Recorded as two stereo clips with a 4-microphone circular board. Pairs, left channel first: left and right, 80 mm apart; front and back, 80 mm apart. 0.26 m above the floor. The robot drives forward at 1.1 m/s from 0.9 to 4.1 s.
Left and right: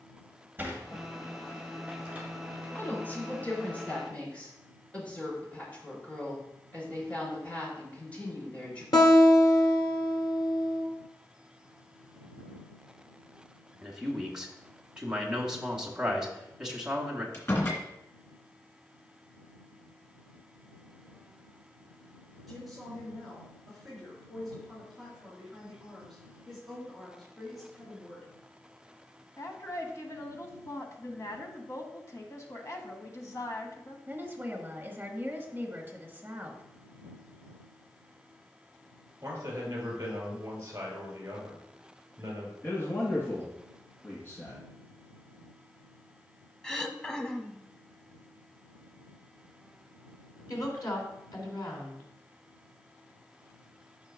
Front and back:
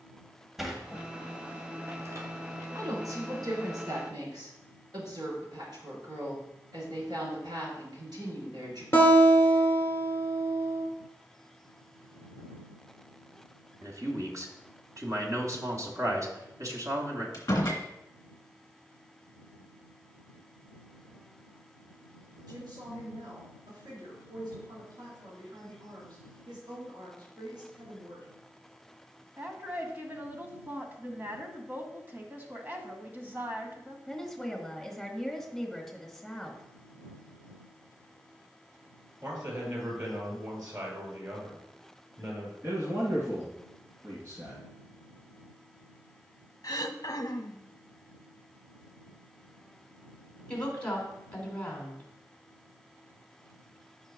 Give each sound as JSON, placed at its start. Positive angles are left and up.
{"t": 0.6, "sound": "a sliding door", "azimuth_deg": -95, "distance_m": 1.5}
{"t": 2.8, "sound": "a woman speaking", "azimuth_deg": 150, "distance_m": 3.0}
{"t": 8.9, "sound": "a guitar", "azimuth_deg": 65, "distance_m": 1.8}
{"t": 13.8, "sound": "a man speaking", "azimuth_deg": -170, "distance_m": 2.0}
{"t": 17.3, "sound": "a door slam", "azimuth_deg": 40, "distance_m": 2.5}
{"t": 22.5, "sound": "a woman speaking", "azimuth_deg": 180, "distance_m": 3.5}
{"t": 29.4, "sound": "a woman speaking", "azimuth_deg": 125, "distance_m": 1.4}
{"t": 34.1, "sound": "a woman speaking", "azimuth_deg": -85, "distance_m": 1.5}
{"t": 39.2, "sound": "a man speaking", "azimuth_deg": -145, "distance_m": 4.5}
{"t": 42.6, "sound": "a man speaking", "azimuth_deg": 140, "distance_m": 2.5}
{"t": 46.6, "sound": "throat clearing", "azimuth_deg": 10, "distance_m": 0.7}
{"t": 50.5, "sound": "a woman speaking", "azimuth_deg": 70, "distance_m": 3.0}